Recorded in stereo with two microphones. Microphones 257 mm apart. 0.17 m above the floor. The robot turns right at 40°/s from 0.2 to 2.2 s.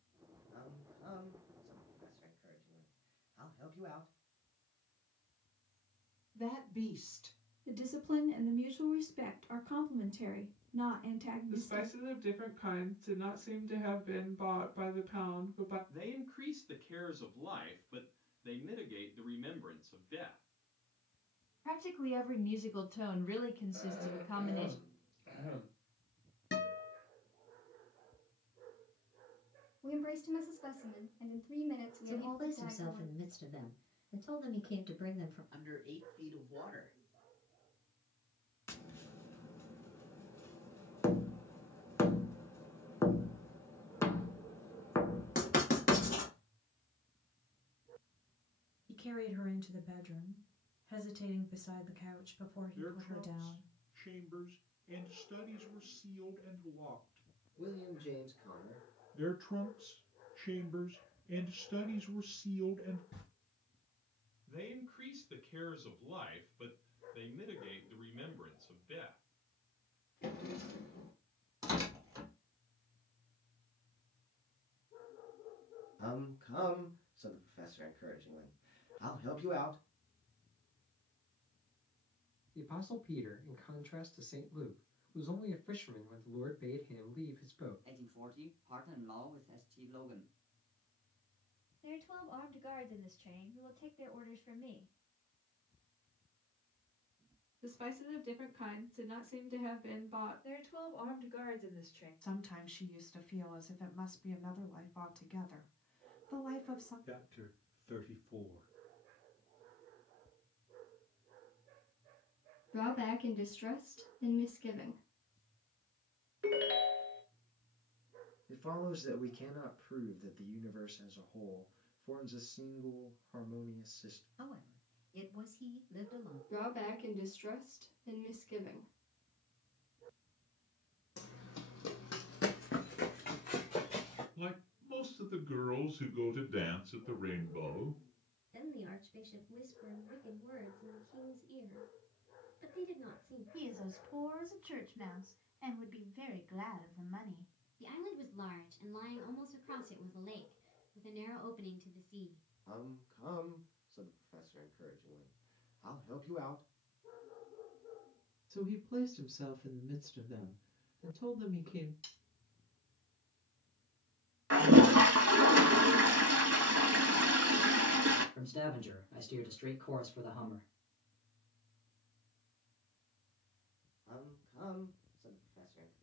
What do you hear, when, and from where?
0.5 s a man speaking: 40° right (ahead or behind), 2.5 m; by 4.1 s 15° left (ahead or behind), 2.5 m
6.3 s a woman speaking: 25° left (ahead or behind), 1.7 m
7.7 s a woman speaking: 30° right (ahead or behind), 1.1 m
11.5 s a woman speaking: 30° right (ahead or behind), 1.7 m
15.9 s a man speaking: 15° right (ahead or behind), 1.7 m
21.6 s a woman speaking: 10° left (ahead or behind), 1.1 m
23.7 s a cough: 40° left (ahead or behind), 2.5 m
26.5 s a guitar: 40° left (ahead or behind), 1.2 m
29.8 s a woman speaking: 15° left (ahead or behind), 1.7 m
32.0 s a woman speaking: 45° left (ahead or behind), 1.9 m
35.5 s a man speaking: 20° right (ahead or behind), 1.4 m
38.7 s tapping: 10° left (ahead or behind), 0.6 m
45.4 s writing: 35° left (ahead or behind), 1.5 m
48.9 s a woman speaking: 15° left (ahead or behind), 1.5 m
52.7 s a man speaking: centre (ahead or behind), 2 m
57.6 s a man speaking: 45° left (ahead or behind), 2 m
59.1 s a man speaking: centre (ahead or behind), 1.8 m
63.1 s a camera shutter: 45° left (ahead or behind), 2.5 m
64.5 s a man speaking: centre (ahead or behind), 1.8 m
70.2 s a drawer: 40° left (ahead or behind), 2.0 m
71.6 s tearing paper: 15° right (ahead or behind), 1.5 m
76.0 s a man speaking: 40° left (ahead or behind), 1.4 m
82.5 s a man speaking: 5° left (ahead or behind), 1.1 m
87.8 s a man speaking: 25° right (ahead or behind), 1.0 m
91.8 s a woman speaking: 25° left (ahead or behind), 2 m
97.6 s a woman speaking: 25° right (ahead or behind), 1.3 m
100.4 s a woman speaking: 35° left (ahead or behind), 2 m
102.2 s a woman speaking: 5° left (ahead or behind), 1.2 m
107.1 s a man speaking: 40° left (ahead or behind), 2.5 m
112.7 s a woman speaking: 40° left (ahead or behind), 1.5 m
116.4 s a ringtone: 60° right (ahead or behind), 1.0 m
118.5 s a man speaking: centre (ahead or behind), 2.0 m
124.4 s a woman speaking: 35° left (ahead or behind), 2.5 m
126.5 s a woman speaking: 30° left (ahead or behind), 1.3 m
131.2 s running footsteps: 65° left (ahead or behind), 0.7 m; by 134.3 s 20° left (ahead or behind), 1.3 m
134.4 s a man speaking: 40° right (ahead or behind), 1.5 m
138.5 s a woman speaking: 35° right (ahead or behind), 1.6 m
143.5 s a woman speaking: 5° right (ahead or behind), 1.0 m
147.8 s a woman speaking: 30° left (ahead or behind), 1.1 m
152.7 s a man speaking: 15° left (ahead or behind), 1.1 m
158.5 s a woman speaking: 20° right (ahead or behind), 1.8 m
162.0 s cutlery clinking: 20° left (ahead or behind), 1.7 m
164.5 s a toilet flushing: 65° right (ahead or behind), 0.6 m
168.3 s a man speaking: 20° left (ahead or behind), 2 m
174.1 s a man speaking: 20° left (ahead or behind), 1.2 m